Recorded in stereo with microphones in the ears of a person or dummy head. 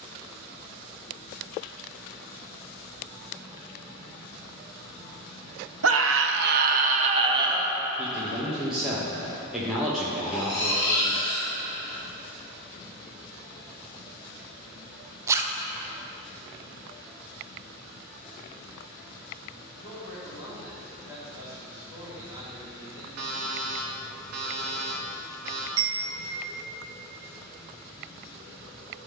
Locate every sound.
5.8 s a scream: 80° right, 1.1 m; by 7.8 s 20° right (ahead or behind), 1.4 m
8.0 s a man speaking: 5° right (ahead or behind), 1.3 m
10.2 s cutlery clinking: 20° left (ahead or behind), 2.5 m
15.3 s a zipper: 15° right (ahead or behind), 0.7 m
19.8 s a man speaking: 15° right (ahead or behind), 3 m
23.2 s an alarm clock: 50° right (ahead or behind), 1.3 m
25.8 s a chime: 20° right (ahead or behind), 1.4 m